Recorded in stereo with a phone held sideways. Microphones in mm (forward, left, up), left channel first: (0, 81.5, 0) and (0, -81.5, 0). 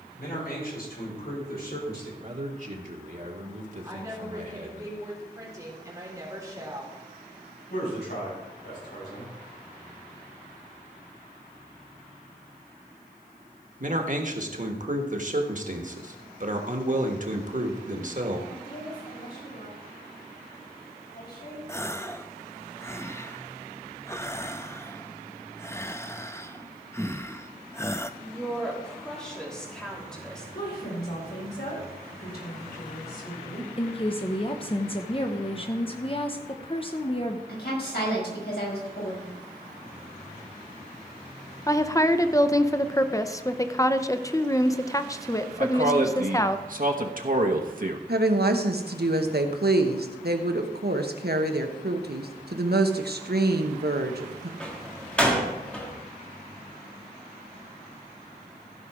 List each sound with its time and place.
0.2 s a man speaking: 70° left (ahead or behind), 6 m; by 2.1 s 75° left (ahead or behind), 5 m
2.2 s a man speaking: 50° right (ahead or behind), 1.4 m
3.8 s a woman speaking: 20° right (ahead or behind), 3.5 m
7.7 s a man speaking: 85° left, 5 m
13.8 s a man speaking: 50° right (ahead or behind), 1.4 m
18.5 s a woman speaking: 75° left (ahead or behind), 6 m
21.7 s a gasp: 15° left (ahead or behind), 0.5 m
28.2 s a woman speaking: 5° left (ahead or behind), 3 m
30.6 s a woman speaking: 75° left (ahead or behind), 5 m
33.8 s a woman speaking: 35° left (ahead or behind), 0.7 m
37.5 s a woman speaking: 85° left, 5 m
41.7 s a woman speaking: 20° left (ahead or behind), 0.6 m
45.6 s a man speaking: 55° right (ahead or behind), 0.9 m
48.1 s a woman speaking: 75° right (ahead or behind), 1.1 m
54.6 s a door slam: 5° left (ahead or behind), 1.7 m